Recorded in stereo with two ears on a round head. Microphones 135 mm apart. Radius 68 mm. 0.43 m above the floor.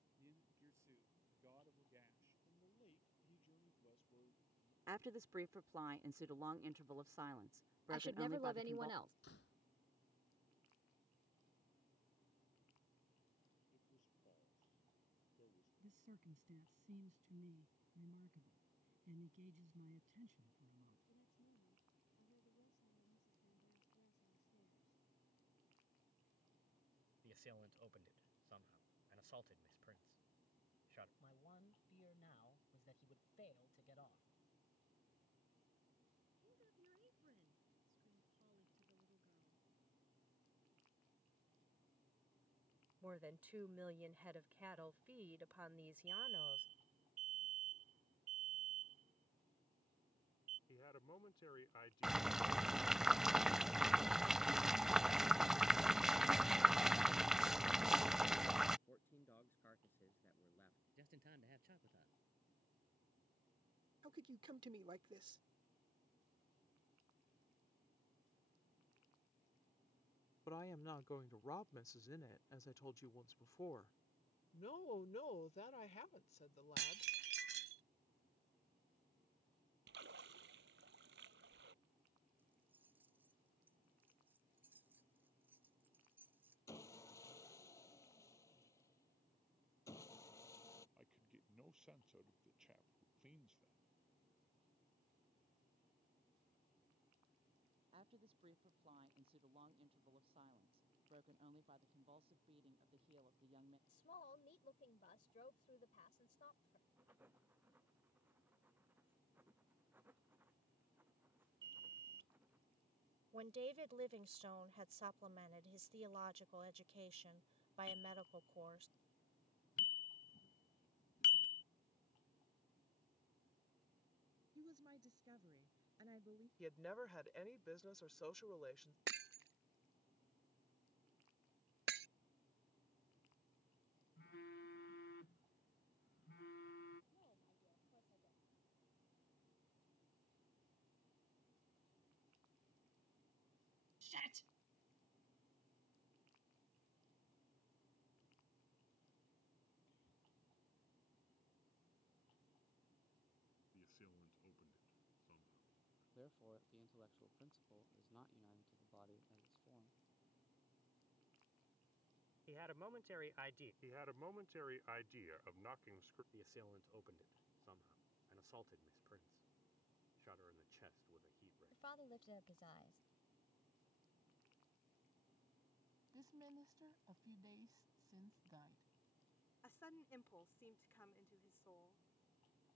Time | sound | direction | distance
0.2 | a man speaking | 20° right (ahead or behind) | ?
2.5 | a man speaking | 40° left (ahead or behind) | ?
4.9 | a woman speaking | 20° right (ahead or behind) | ?
7.9 | a woman speaking | 30° right (ahead or behind) | ?
9.2 | a door slam | 75° left (ahead or behind) | ?
13.7 | a man speaking | 50° left (ahead or behind) | ?
15.8 | a man speaking | 50° right (ahead or behind) | ?
21.1 | a woman speaking | 80° left | ?
27.2 | a man speaking | 65° right (ahead or behind) | ?
31.2 | a man speaking | 50° left (ahead or behind) | ?
36.4 | a woman speaking | 50° right (ahead or behind) | ?
43.0 | a woman speaking | 10° right (ahead or behind) | ?
46.1 | a fire alarm | 60° right (ahead or behind) | ?
50.7 | a man speaking | 30° left (ahead or behind) | ?
52.0 | boiling | 5° right (ahead or behind) | ?
58.9 | a man speaking | 15° left (ahead or behind) | ?
61.0 | a man speaking | 65° right (ahead or behind) | ?
64.0 | a man speaking | 30° right (ahead or behind) | ?
70.5 | a woman speaking | 20° left (ahead or behind) | ?
74.5 | a woman speaking | 45° left (ahead or behind) | ?
76.8 | dishes clattering | 70° right (ahead or behind) | ?
79.9 | a splash | 75° right (ahead or behind) | ?
82.4 | keys jangling | 15° right (ahead or behind) | ?
86.7 | sawing | 20° left (ahead or behind) | ?
91.0 | a man speaking | 5° right (ahead or behind) | ?
97.9 | a woman speaking | 35° right (ahead or behind) | ?
103.9 | a woman speaking | 50° left (ahead or behind) | ?
107.0 | writing | 15° right (ahead or behind) | ?
111.6 | an alarm | 75° right (ahead or behind) | ?
113.3 | a woman speaking | 45° right (ahead or behind) | ?
117.9 | a bell | 50° left (ahead or behind) | ?
124.5 | a woman speaking | 25° right (ahead or behind) | ?
126.6 | a woman speaking | 5° left (ahead or behind) | ?
129.1 | breaking glass | 80° right | ?
134.2 | a phone buzzing | 65° left (ahead or behind) | ?
137.1 | a woman speaking | 35° left (ahead or behind) | ?
144.0 | a shout | 55° right (ahead or behind) | ?
149.9 | whispering | 75° left (ahead or behind) | ?
153.7 | a man speaking | 60° left (ahead or behind) | ?
156.2 | a man speaking | 5° left (ahead or behind) | ?
162.5 | a man speaking | 15° right (ahead or behind) | ?
163.8 | a man speaking | 15° right (ahead or behind) | ?
166.3 | a man speaking | 20° right (ahead or behind) | ?
171.7 | a woman speaking | 35° left (ahead or behind) | ?
176.1 | a woman speaking | 25° right (ahead or behind) | ?
179.6 | a woman speaking | 15° left (ahead or behind) | ?